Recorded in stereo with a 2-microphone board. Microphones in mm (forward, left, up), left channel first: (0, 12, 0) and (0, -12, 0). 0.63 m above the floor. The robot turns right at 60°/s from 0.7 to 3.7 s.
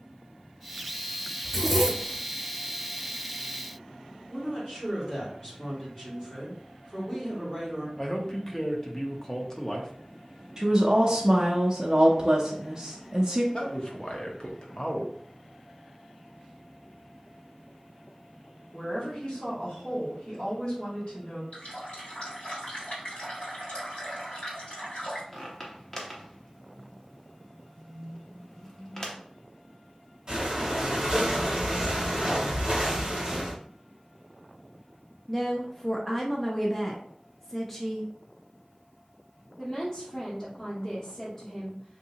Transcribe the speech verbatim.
We're not sure of that, responded Jimfred, for we have a right arm. I hope you care to be recalled to life. She was all smiles and all pleasantness, and seemed... That was why I put them out. Wherever he saw a hole, he always wanted to know... No, for I'm on my way back, said she. The man's friend upon this said to him,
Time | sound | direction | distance
1.4 | a zipper | 170° left | 0.9 m
4.3 | a woman speaking | 30° left (ahead or behind) | 1.6 m
8.0 | a man speaking | 25° left (ahead or behind) | 0.6 m
10.6 | a woman speaking | 25° right (ahead or behind) | 0.5 m
13.5 | a man speaking | 45° left (ahead or behind) | 0.8 m
18.7 | a woman speaking | 45° left (ahead or behind) | 1.3 m
21.5 | a running tap | 55° left (ahead or behind) | 1.8 m
25.3 | a squeak | 25° left (ahead or behind) | 0.8 m
30.3 | breathing | 30° right (ahead or behind) | 1.2 m
35.3 | a woman speaking | 15° left (ahead or behind) | 0.5 m
39.6 | a woman speaking | 35° left (ahead or behind) | 0.9 m